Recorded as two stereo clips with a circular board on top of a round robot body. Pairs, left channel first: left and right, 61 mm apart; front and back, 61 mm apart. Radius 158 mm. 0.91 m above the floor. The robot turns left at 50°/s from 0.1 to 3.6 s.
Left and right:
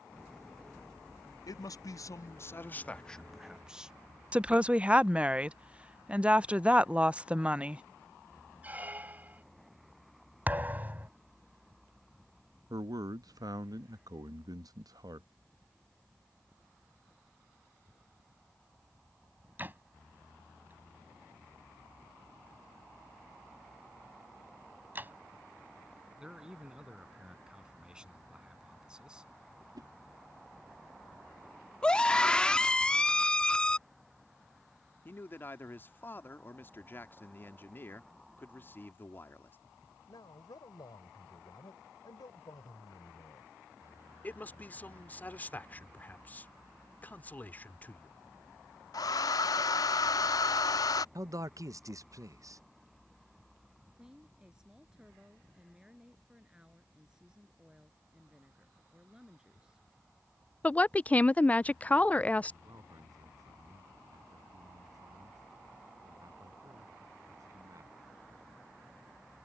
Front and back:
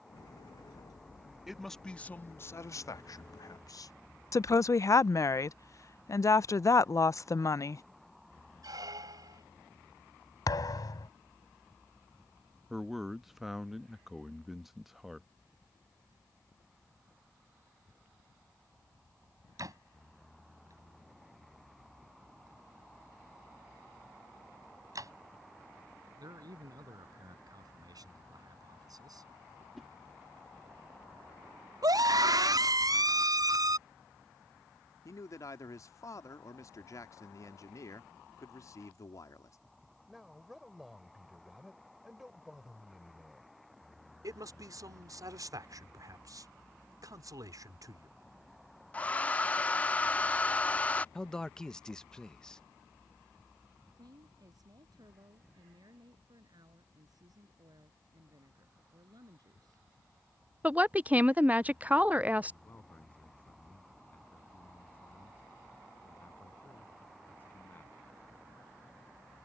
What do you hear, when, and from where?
1.5 s a man speaking: 95° left; by 4.0 s 10° right
4.3 s a woman speaking: 20° right
8.6 s a squeak: 155° right
10.5 s a thud: 25° right
12.7 s a man speaking: 95° right
19.6 s a door slam: 150° right
26.2 s a man speaking: 165° right
29.8 s a whoosh: 90° right
31.8 s a scream: 165° left
35.0 s a man speaking: 35° left
40.1 s a man speaking: 90° left
44.2 s a man speaking: 155° left
48.9 s a hair dryer: 65° left
51.1 s a man speaking: 80° right
53.9 s a woman speaking: 170° right
60.6 s a woman speaking: 135° left
62.6 s a man speaking: 60° right